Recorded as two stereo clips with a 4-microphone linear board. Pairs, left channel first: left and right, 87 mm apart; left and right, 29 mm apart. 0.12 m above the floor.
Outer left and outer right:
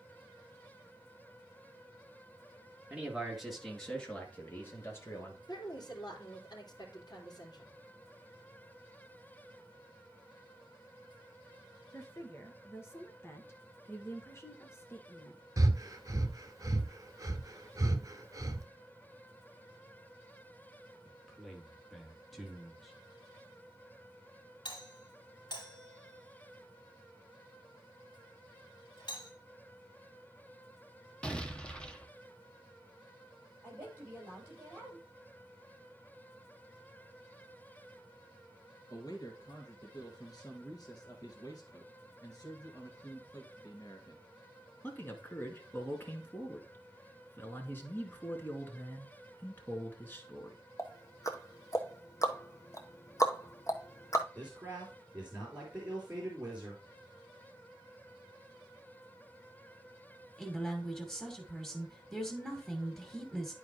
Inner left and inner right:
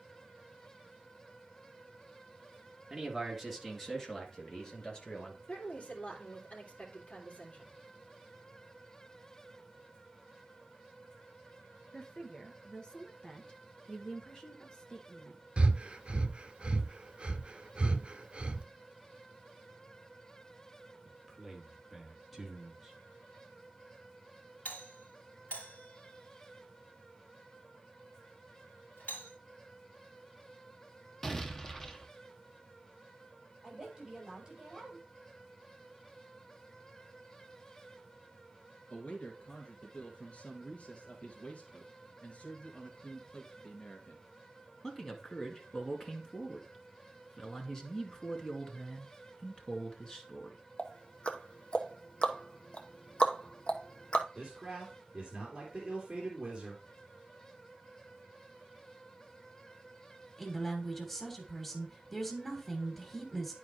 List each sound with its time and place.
2.9 s a man speaking: 15° right (ahead or behind), 2.0 m; by 5.4 s 35° left (ahead or behind), 2.5 m
5.5 s a woman speaking: 50° left (ahead or behind), 3.5 m
11.9 s a woman speaking: 30° left (ahead or behind), 1.6 m
15.6 s breathing: 40° right (ahead or behind), 0.8 m
21.1 s a man speaking: centre (ahead or behind), 2.5 m
24.6 s a doorbell: 55° left (ahead or behind), 4 m
31.2 s an explosion: 10° left (ahead or behind), 0.9 m
33.6 s a woman speaking: 20° right (ahead or behind), 4.5 m
38.9 s a man speaking: 45° left (ahead or behind), 2.0 m
44.8 s a man speaking: 20° left (ahead or behind), 1.5 m
50.8 s ticking: 40° left (ahead or behind), 0.9 m
54.4 s a man speaking: 15° right (ahead or behind), 2.5 m
60.4 s a woman speaking: 5° left (ahead or behind), 2 m